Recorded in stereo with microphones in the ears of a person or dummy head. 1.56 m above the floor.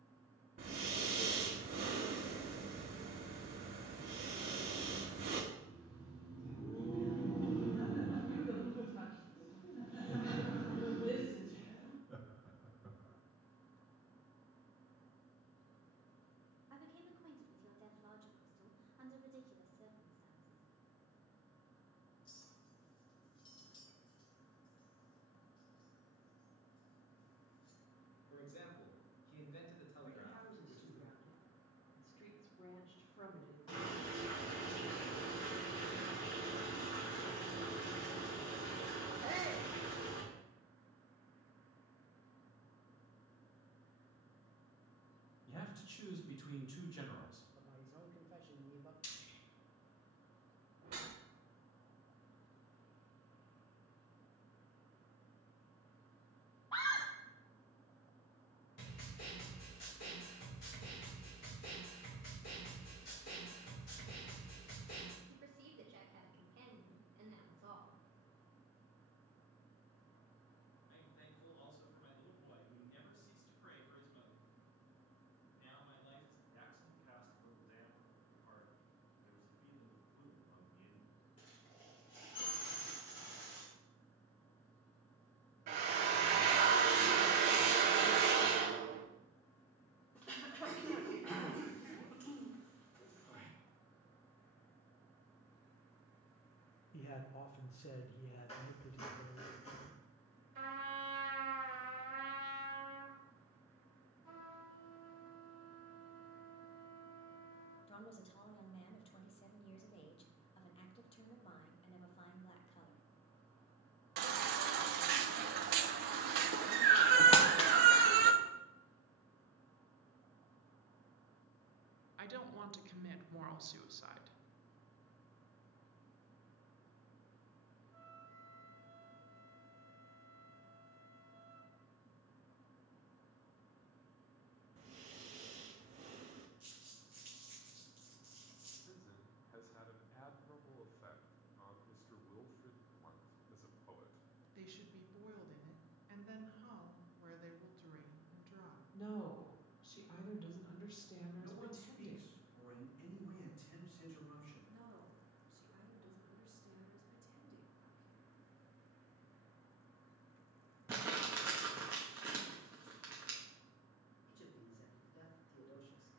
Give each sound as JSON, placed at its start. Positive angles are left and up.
{"t": 0.6, "sound": "breathing", "side_deg": -40, "distance_m": 1.2}
{"t": 5.5, "sound": "laughter", "side_deg": 20, "distance_m": 0.9}
{"t": 12.1, "sound": "laughter", "side_deg": 0, "distance_m": 0.9}
{"t": 16.7, "sound": "a woman speaking", "side_deg": -15, "distance_m": 1.8}
{"t": 22.2, "sound": "a clink", "side_deg": 25, "distance_m": 0.7}
{"t": 28.3, "sound": "a man speaking", "side_deg": 50, "distance_m": 1.4}
{"t": 30.1, "sound": "a woman speaking", "side_deg": 30, "distance_m": 1.7}
{"t": 33.7, "sound": "boiling", "side_deg": 25, "distance_m": 3.5}
{"t": 39.2, "sound": "a shout", "side_deg": -35, "distance_m": 0.5}
{"t": 45.5, "sound": "a man speaking", "side_deg": 15, "distance_m": 1.4}
{"t": 47.5, "sound": "a man speaking", "side_deg": -15, "distance_m": 0.7}
{"t": 49.0, "sound": "frying", "side_deg": 45, "distance_m": 2.0}
{"t": 50.8, "sound": "a whoosh", "side_deg": -45, "distance_m": 1.9}
{"t": 56.7, "sound": "a scream", "side_deg": 20, "distance_m": 0.6}
{"t": 58.8, "sound": "a snare drum", "side_deg": 55, "distance_m": 2.5}
{"t": 65.2, "sound": "a woman speaking", "side_deg": -55, "distance_m": 0.8}
{"t": 70.9, "sound": "a man speaking", "side_deg": 90, "distance_m": 1.9}
{"t": 76.5, "sound": "a man speaking", "side_deg": 40, "distance_m": 3.5}
{"t": 81.4, "sound": "a dropped coin", "side_deg": 30, "distance_m": 2.5}
{"t": 85.7, "sound": "a drill", "side_deg": -40, "distance_m": 0.9}
{"t": 90.2, "sound": "throat clearing", "side_deg": 10, "distance_m": 1.2}
{"t": 96.9, "sound": "a man speaking", "side_deg": 40, "distance_m": 0.7}
{"t": 98.5, "sound": "a squeak", "side_deg": 35, "distance_m": 1.0}
{"t": 100.5, "sound": "a trumpet", "side_deg": -50, "distance_m": 1.7}
{"t": 104.2, "sound": "a trumpet", "side_deg": 15, "distance_m": 3.5}
{"t": 107.9, "sound": "a woman speaking", "side_deg": 30, "distance_m": 1.0}
{"t": 114.2, "sound": "a baby crying", "side_deg": -55, "distance_m": 0.6}
{"t": 117.3, "sound": "crumpling", "side_deg": 35, "distance_m": 0.6}
{"t": 122.2, "sound": "a woman speaking", "side_deg": -60, "distance_m": 0.6}
{"t": 127.9, "sound": "a flute", "side_deg": 15, "distance_m": 3.5}
{"t": 134.8, "sound": "breathing", "side_deg": -30, "distance_m": 0.7}
{"t": 136.6, "sound": "crumpling", "side_deg": -5, "distance_m": 2.0}
{"t": 138.8, "sound": "a man speaking", "side_deg": 10, "distance_m": 0.8}
{"t": 144.6, "sound": "a woman speaking", "side_deg": -55, "distance_m": 0.6}
{"t": 148.9, "sound": "a woman speaking", "side_deg": 25, "distance_m": 1.4}
{"t": 151.4, "sound": "a man speaking", "side_deg": 60, "distance_m": 3.5}
{"t": 154.7, "sound": "a woman speaking", "side_deg": -70, "distance_m": 1.1}
{"t": 160.9, "sound": "crumpling", "side_deg": -10, "distance_m": 1.2}
{"t": 164.3, "sound": "a man speaking", "side_deg": 55, "distance_m": 3.5}